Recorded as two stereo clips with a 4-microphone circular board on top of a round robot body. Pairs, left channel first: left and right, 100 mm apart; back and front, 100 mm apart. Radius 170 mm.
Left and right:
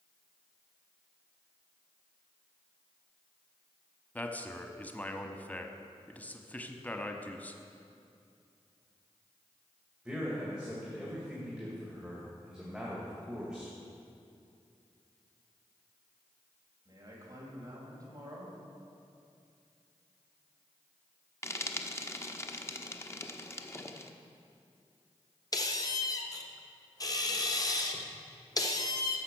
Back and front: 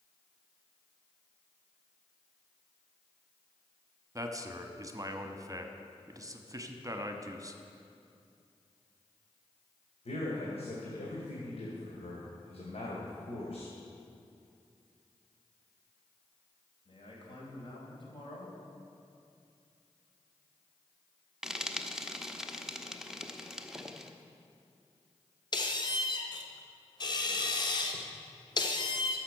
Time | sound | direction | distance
4.2 | a man speaking | 25° left | 1.2 m
10.1 | a man speaking | 170° right | 2.5 m
16.9 | a man speaking | 145° right | 3.5 m
21.4 | frying | 80° left | 1.1 m
25.5 | a squeak | 140° left | 1.3 m